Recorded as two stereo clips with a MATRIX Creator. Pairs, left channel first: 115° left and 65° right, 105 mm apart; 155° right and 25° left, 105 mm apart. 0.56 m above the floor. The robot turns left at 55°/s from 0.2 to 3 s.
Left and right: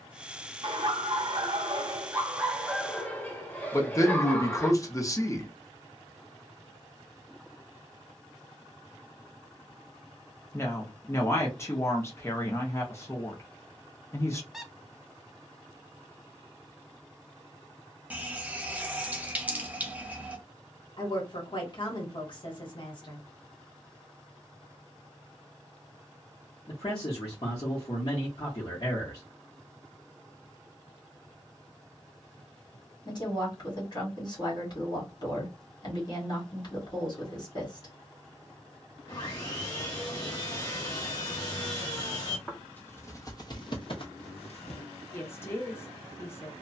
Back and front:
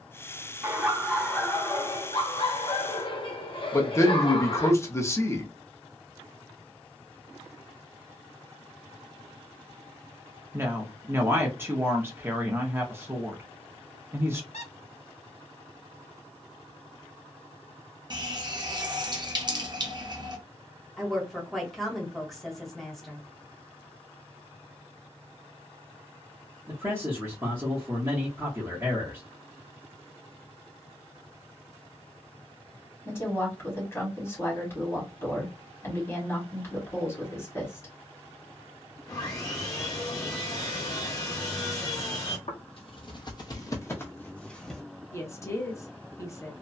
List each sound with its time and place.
0.6 s laughter: 45° right, 0.9 m; by 4.7 s 175° right, 0.9 m
3.7 s a man speaking: 155° left, 0.8 m
10.5 s a woman speaking: 70° left, 0.7 m
14.5 s a squeak: 155° right, 0.6 m
18.1 s a running tap: 5° left, 0.7 m
21.0 s a woman speaking: 115° left, 1.3 m
26.7 s a man speaking: 80° left, 1.0 m
33.0 s a woman speaking: 145° left, 1.7 m
39.1 s sawing: 155° left, 1.3 m
42.5 s footsteps: 165° right, 1.0 m; by 44.8 s 115° left, 1.2 m
45.1 s a woman speaking: 165° left, 0.8 m